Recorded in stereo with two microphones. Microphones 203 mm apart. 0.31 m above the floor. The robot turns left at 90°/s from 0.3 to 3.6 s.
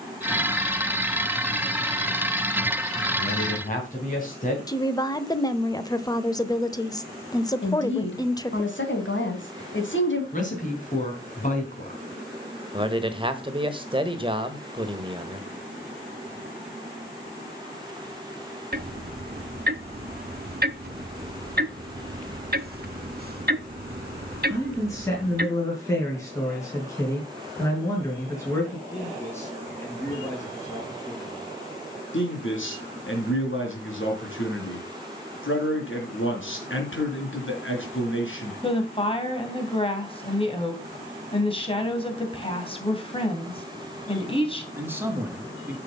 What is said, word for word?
She revived the memory of her father's abilities and supported Indeed. with intricate... On a second glance, it seemed a recipe for Baiqua. Or did it have to be a steady job putting the onion? I've been set in the middle of a fairy story, said Kitty, and I'm wondering if it's worth seeing this and realizing his opportunity. Frederick at once entered into the explanation. For the fire and the grass and the oak and the shadows of the past were friends, and each, in some way,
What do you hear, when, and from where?
3.2 s a man speaking: 85° left, 3 m; by 4.6 s 45° left, 3 m
4.7 s a woman speaking: 20° left (ahead or behind), 0.9 m
7.6 s a woman speaking: 65° left (ahead or behind), 2.5 m
10.3 s a man speaking: 40° left (ahead or behind), 4 m
12.7 s a man speaking: 25° right (ahead or behind), 1.4 m
18.7 s ticking: 50° right (ahead or behind), 0.5 m
24.5 s a man speaking: 15° left (ahead or behind), 4.5 m
28.9 s a man speaking: 10° left (ahead or behind), 5 m
32.1 s a man speaking: 70° left (ahead or behind), 4 m
38.6 s a woman speaking: 25° left (ahead or behind), 2.5 m
44.8 s a man speaking: 10° right (ahead or behind), 2.5 m